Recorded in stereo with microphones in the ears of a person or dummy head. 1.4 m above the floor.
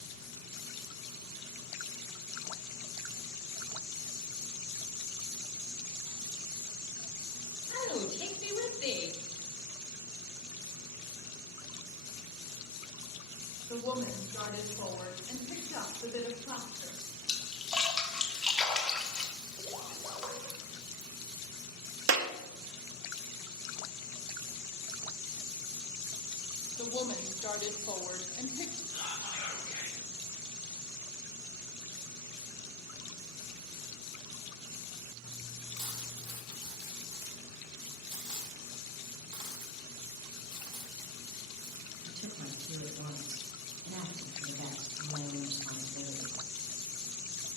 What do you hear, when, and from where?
7.7 s a woman speaking: 30° left (ahead or behind), 1.1 m
13.7 s a woman speaking: 10° left (ahead or behind), 1.9 m
17.3 s a splash: centre (ahead or behind), 0.8 m
22.1 s a clap: 70° right (ahead or behind), 0.5 m
26.8 s a woman speaking: 30° left (ahead or behind), 0.6 m
28.9 s whispering: 10° left (ahead or behind), 1.3 m
35.8 s cutlery clinking: 30° right (ahead or behind), 0.9 m
42.1 s a woman speaking: 65° right (ahead or behind), 1.0 m